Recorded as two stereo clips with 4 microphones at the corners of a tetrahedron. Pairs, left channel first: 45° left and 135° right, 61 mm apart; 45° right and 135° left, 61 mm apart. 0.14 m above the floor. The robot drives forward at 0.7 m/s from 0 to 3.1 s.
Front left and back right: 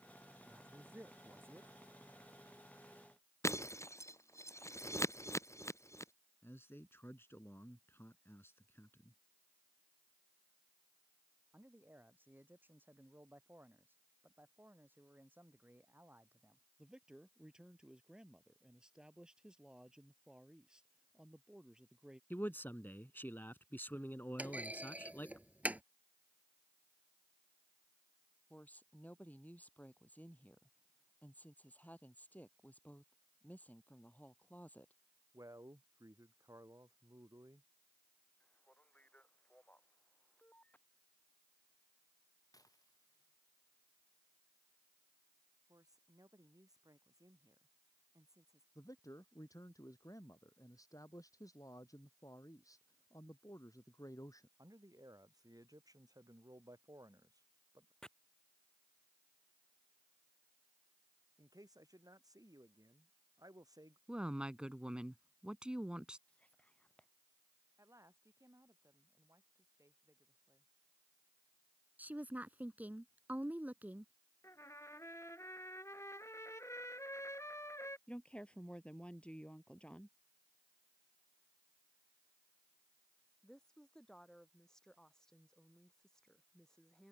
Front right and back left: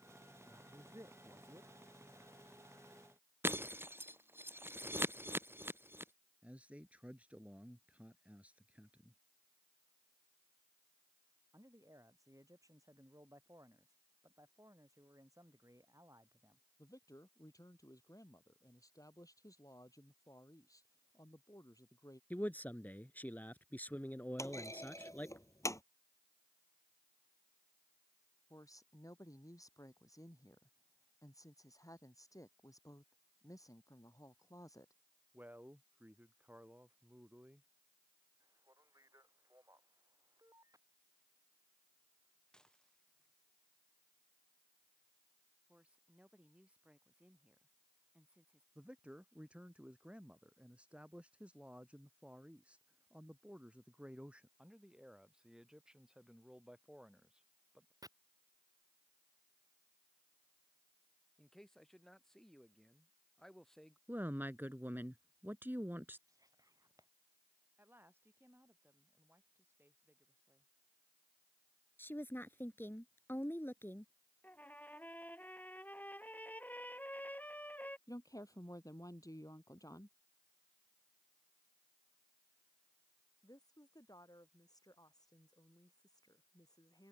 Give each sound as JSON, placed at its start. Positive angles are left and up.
{"t": 0.5, "sound": "a man speaking", "azimuth_deg": 170}
{"t": 3.4, "sound": "breaking glass", "azimuth_deg": 85}
{"t": 6.4, "sound": "a man speaking", "azimuth_deg": 75}
{"t": 11.5, "sound": "a man speaking", "azimuth_deg": 165}
{"t": 16.8, "sound": "a man speaking", "azimuth_deg": -60}
{"t": 22.3, "sound": "a man speaking", "azimuth_deg": 5}
{"t": 24.4, "sound": "a clunk", "azimuth_deg": -70}
{"t": 28.5, "sound": "a woman speaking", "azimuth_deg": -20}
{"t": 35.3, "sound": "a man speaking", "azimuth_deg": -160}
{"t": 38.4, "sound": "a man speaking", "azimuth_deg": 110}
{"t": 42.5, "sound": "dishes clattering", "azimuth_deg": 35}
{"t": 45.7, "sound": "a woman speaking", "azimuth_deg": -150}
{"t": 48.8, "sound": "a man speaking", "azimuth_deg": 65}
{"t": 54.6, "sound": "a man speaking", "azimuth_deg": -145}
{"t": 58.0, "sound": "chopping", "azimuth_deg": 120}
{"t": 61.4, "sound": "a man speaking", "azimuth_deg": -125}
{"t": 64.1, "sound": "a woman speaking", "azimuth_deg": 160}
{"t": 66.3, "sound": "whispering", "azimuth_deg": 115}
{"t": 67.8, "sound": "a woman speaking", "azimuth_deg": -170}
{"t": 72.0, "sound": "a woman speaking", "azimuth_deg": -80}
{"t": 74.4, "sound": "a trumpet", "azimuth_deg": 15}
{"t": 78.1, "sound": "a woman speaking", "azimuth_deg": -25}
{"t": 83.4, "sound": "a woman speaking", "azimuth_deg": -35}